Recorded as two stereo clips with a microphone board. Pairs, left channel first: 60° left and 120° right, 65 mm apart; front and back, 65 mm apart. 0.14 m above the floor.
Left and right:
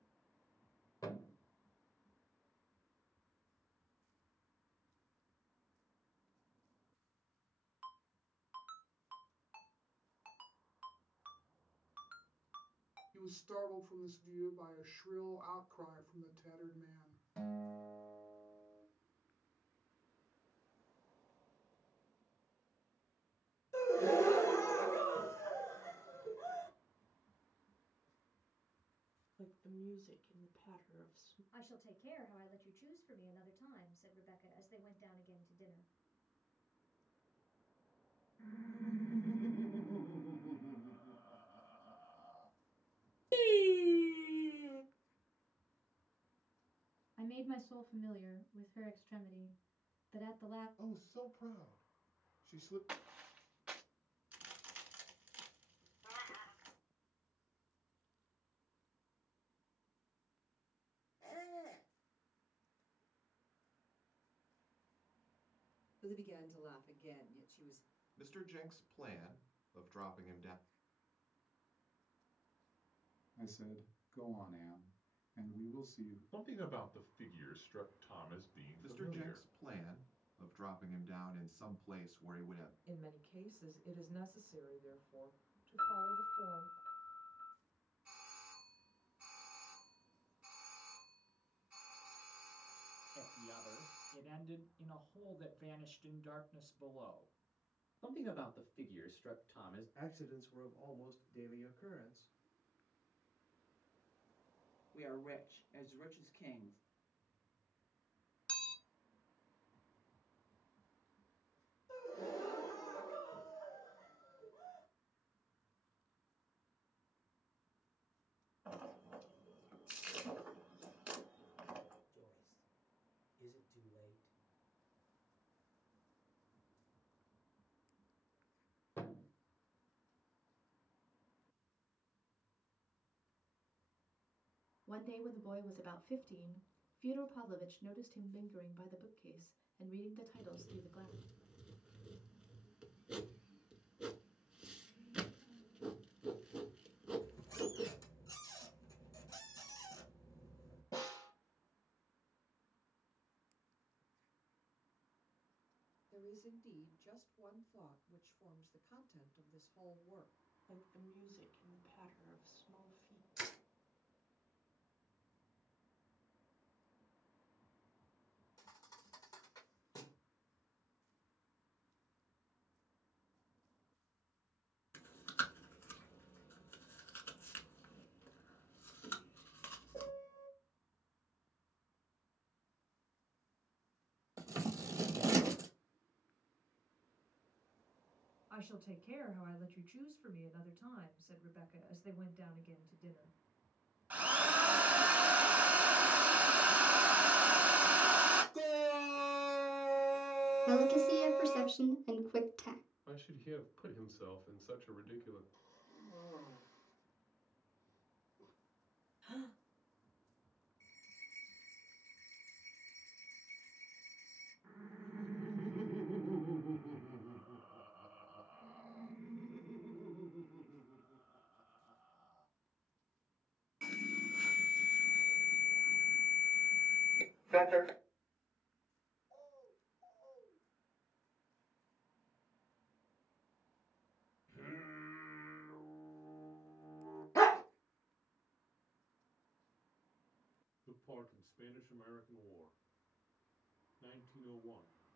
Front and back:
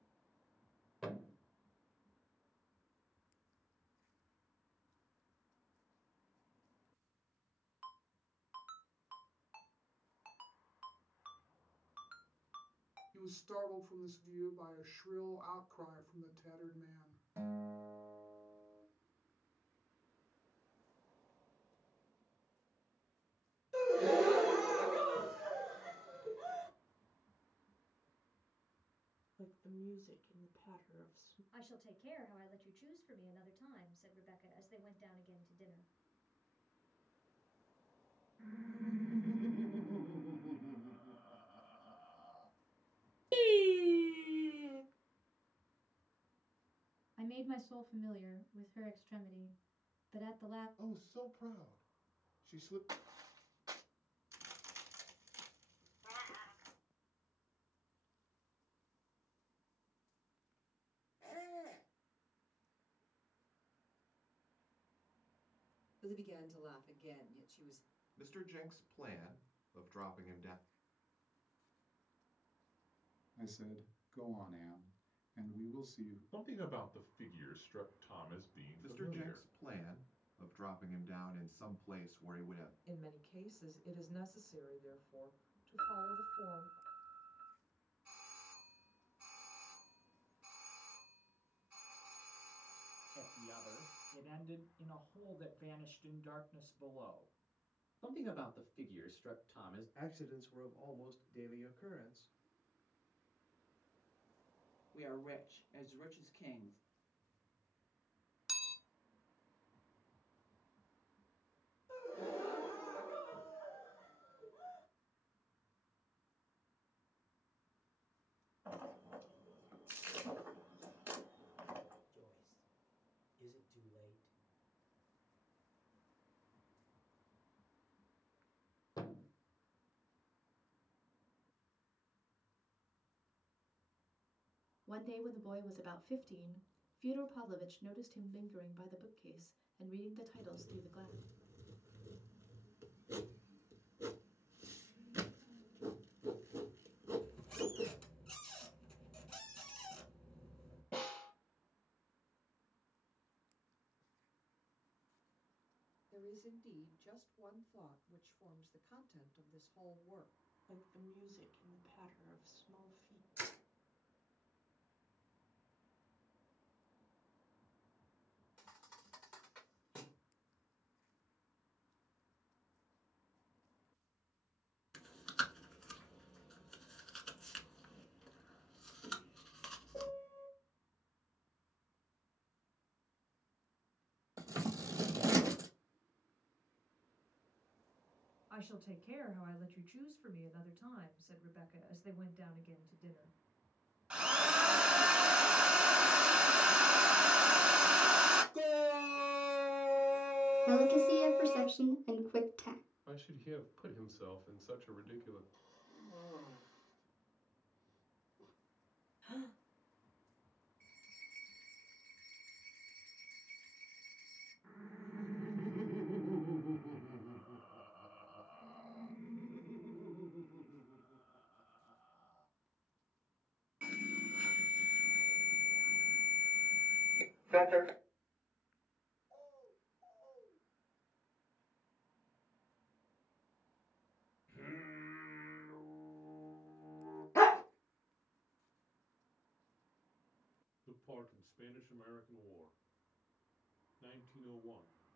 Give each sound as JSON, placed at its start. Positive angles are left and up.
{"t": 1.0, "sound": "a thud", "azimuth_deg": 85, "distance_m": 1.0}
{"t": 7.8, "sound": "a ringtone", "azimuth_deg": -150, "distance_m": 0.9}
{"t": 13.1, "sound": "a man speaking", "azimuth_deg": -105, "distance_m": 1.5}
{"t": 17.4, "sound": "a guitar", "azimuth_deg": 140, "distance_m": 1.0}
{"t": 23.7, "sound": "a gasp", "azimuth_deg": 90, "distance_m": 1.0}
{"t": 29.4, "sound": "a woman speaking", "azimuth_deg": 0, "distance_m": 1.3}
{"t": 31.5, "sound": "a woman speaking", "azimuth_deg": 70, "distance_m": 2.0}
{"t": 38.4, "sound": "laughter", "azimuth_deg": 80, "distance_m": 1.6}
{"t": 43.3, "sound": "singing", "azimuth_deg": 110, "distance_m": 0.8}
{"t": 47.2, "sound": "a woman speaking", "azimuth_deg": 95, "distance_m": 1.9}
{"t": 50.8, "sound": "a man speaking", "azimuth_deg": 60, "distance_m": 2.0}
{"t": 52.9, "sound": "footsteps", "azimuth_deg": 165, "distance_m": 0.5}
{"t": 54.3, "sound": "a crack", "azimuth_deg": -175, "distance_m": 1.1}
{"t": 56.0, "sound": "a cat meowing", "azimuth_deg": 30, "distance_m": 1.9}
{"t": 61.2, "sound": "a squeak", "azimuth_deg": 50, "distance_m": 2.0}
{"t": 66.0, "sound": "a woman speaking", "azimuth_deg": 80, "distance_m": 1.8}
{"t": 68.2, "sound": "a man speaking", "azimuth_deg": 5, "distance_m": 1.4}
{"t": 73.4, "sound": "a man speaking", "azimuth_deg": 85, "distance_m": 1.6}
{"t": 76.3, "sound": "a man speaking", "azimuth_deg": 20, "distance_m": 1.8}
{"t": 78.8, "sound": "a man speaking", "azimuth_deg": -40, "distance_m": 1.4}
{"t": 82.9, "sound": "a woman speaking", "azimuth_deg": -85, "distance_m": 1.1}
{"t": 85.8, "sound": "a piano", "azimuth_deg": 65, "distance_m": 1.9}
{"t": 88.0, "sound": "a doorbell", "azimuth_deg": -145, "distance_m": 1.5}
{"t": 93.2, "sound": "a man speaking", "azimuth_deg": -30, "distance_m": 1.2}
{"t": 98.0, "sound": "a man speaking", "azimuth_deg": 45, "distance_m": 1.6}
{"t": 100.0, "sound": "a man speaking", "azimuth_deg": 55, "distance_m": 1.9}
{"t": 104.9, "sound": "a woman speaking", "azimuth_deg": 20, "distance_m": 2.5}
{"t": 108.5, "sound": "a bell", "azimuth_deg": 105, "distance_m": 0.6}
{"t": 111.9, "sound": "a gasp", "azimuth_deg": 55, "distance_m": 1.6}
{"t": 118.7, "sound": "a splash", "azimuth_deg": -170, "distance_m": 1.2}
{"t": 122.1, "sound": "a man speaking", "azimuth_deg": 30, "distance_m": 2.5}
{"t": 129.0, "sound": "a thud", "azimuth_deg": 5, "distance_m": 0.7}
{"t": 134.9, "sound": "a woman speaking", "azimuth_deg": 85, "distance_m": 1.2}
{"t": 140.3, "sound": "writing", "azimuth_deg": 170, "distance_m": 0.5}
{"t": 147.2, "sound": "a squeak", "azimuth_deg": 75, "distance_m": 1.7}
{"t": 150.9, "sound": "a snare drum", "azimuth_deg": 60, "distance_m": 1.9}
{"t": 156.1, "sound": "a woman speaking", "azimuth_deg": 55, "distance_m": 1.7}
{"t": 160.7, "sound": "a woman speaking", "azimuth_deg": 100, "distance_m": 1.3}
{"t": 163.4, "sound": "crushing", "azimuth_deg": 160, "distance_m": 1.9}
{"t": 168.6, "sound": "a thud", "azimuth_deg": 70, "distance_m": 1.2}
{"t": 174.9, "sound": "chewing", "azimuth_deg": 80, "distance_m": 0.8}
{"t": 179.9, "sound": "a piano", "azimuth_deg": 45, "distance_m": 0.7}
{"t": 184.4, "sound": "scissors", "azimuth_deg": -150, "distance_m": 0.8}
{"t": 188.5, "sound": "a woman speaking", "azimuth_deg": -145, "distance_m": 1.4}
{"t": 194.1, "sound": "a drill", "azimuth_deg": -135, "distance_m": 0.6}
{"t": 198.5, "sound": "a shout", "azimuth_deg": 150, "distance_m": 1.1}
{"t": 200.7, "sound": "a woman speaking", "azimuth_deg": -5, "distance_m": 1.0}
{"t": 203.1, "sound": "a man speaking", "azimuth_deg": 110, "distance_m": 1.4}
{"t": 205.5, "sound": "a cough", "azimuth_deg": 25, "distance_m": 2.5}
{"t": 209.2, "sound": "a gasp", "azimuth_deg": -50, "distance_m": 1.1}
{"t": 210.8, "sound": "a bell", "azimuth_deg": 55, "distance_m": 2.0}
{"t": 214.6, "sound": "laughter", "azimuth_deg": -90, "distance_m": 1.2}
{"t": 218.5, "sound": "laughter", "azimuth_deg": -30, "distance_m": 1.1}
{"t": 223.8, "sound": "an alarm", "azimuth_deg": 160, "distance_m": 0.7}
{"t": 229.3, "sound": "a bird", "azimuth_deg": 50, "distance_m": 2.5}
{"t": 234.5, "sound": "singing", "azimuth_deg": 55, "distance_m": 2.5}
{"t": 237.3, "sound": "a dog barking", "azimuth_deg": 35, "distance_m": 0.9}
{"t": 240.9, "sound": "a man speaking", "azimuth_deg": 40, "distance_m": 1.5}